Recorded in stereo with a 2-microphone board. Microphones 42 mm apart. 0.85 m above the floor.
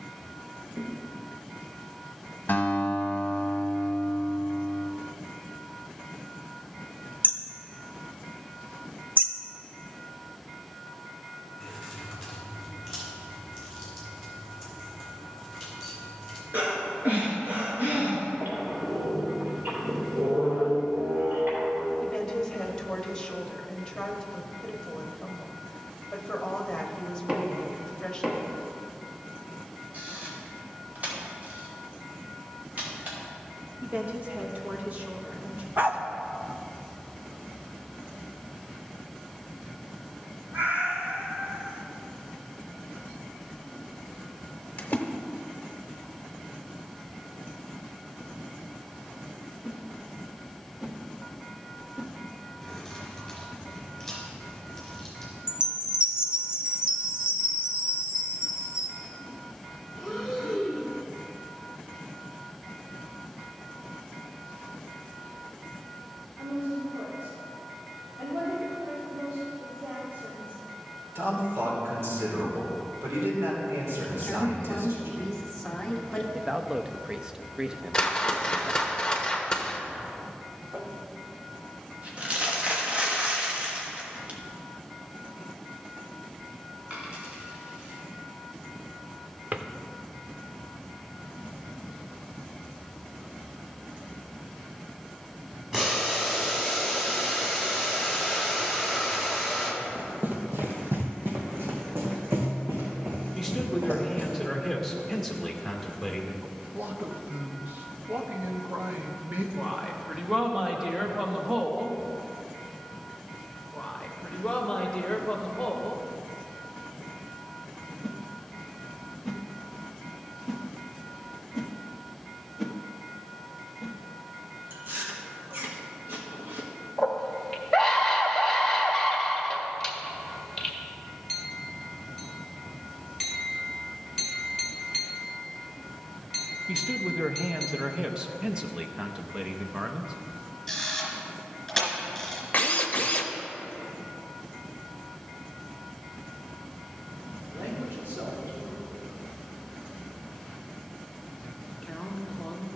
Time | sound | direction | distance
0.8 | a thud | 55° right (ahead or behind) | 1.5 m
2.5 | a guitar | 45° left (ahead or behind) | 0.9 m
7.2 | hammering | 45° right (ahead or behind) | 0.6 m
11.6 | keys jangling | 10° right (ahead or behind) | 3 m
16.5 | breathing | 55° right (ahead or behind) | 3 m
18.4 | a squeak | 60° right (ahead or behind) | 3 m
22.0 | a woman speaking | 10° left (ahead or behind) | 1.4 m
27.3 | knocking | 25° right (ahead or behind) | 1.3 m
29.9 | a camera shutter | 45° right (ahead or behind) | 2.5 m
33.8 | a woman speaking | 40° right (ahead or behind) | 1.1 m
35.8 | a dog barking | 45° right (ahead or behind) | 0.7 m
40.5 | a cat meowing | 55° right (ahead or behind) | 3 m
44.8 | a splash | 35° left (ahead or behind) | 0.8 m
49.6 | a whoosh | 15° right (ahead or behind) | 1.4 m
52.6 | keys jangling | 5° left (ahead or behind) | 3.5 m
55.5 | a chime | 20° right (ahead or behind) | 1.2 m
60.0 | breathing | centre (ahead or behind) | 1.4 m
66.4 | a woman speaking | 70° right (ahead or behind) | 2.5 m
71.2 | a man speaking | 75° right (ahead or behind) | 3 m
74.1 | a woman speaking | 5° left (ahead or behind) | 1.3 m
76.3 | a man speaking | 15° right (ahead or behind) | 0.5 m
77.9 | a whoosh | 20° left (ahead or behind) | 1.2 m
80.7 | crumpling | 30° right (ahead or behind) | 1.4 m
86.9 | a dropped coin | 30° right (ahead or behind) | 3.5 m
89.5 | a drawer | 45° right (ahead or behind) | 0.5 m
95.7 | boiling | 15° right (ahead or behind) | 2.5 m
99.8 | running footsteps | 35° right (ahead or behind) | 1.1 m
103.3 | a man speaking | 10° right (ahead or behind) | 1.9 m
106.4 | a man speaking | 50° right (ahead or behind) | 1.0 m
109.5 | a woman speaking | 10° right (ahead or behind) | 1.1 m
113.7 | a woman speaking | 25° left (ahead or behind) | 1.0 m
118.0 | a whoosh | centre (ahead or behind) | 0.8 m
124.7 | chewing | 55° right (ahead or behind) | 1.2 m
127.0 | a scream | 10° left (ahead or behind) | 1.6 m
131.3 | a clink | 5° right (ahead or behind) | 2.5 m
136.7 | a man speaking | 20° right (ahead or behind) | 0.6 m
140.7 | a camera shutter | centre (ahead or behind) | 3.5 m
142.5 | a drill | 35° left (ahead or behind) | 0.8 m
147.5 | a man speaking | 65° right (ahead or behind) | 3 m
151.7 | a woman speaking | 15° left (ahead or behind) | 0.9 m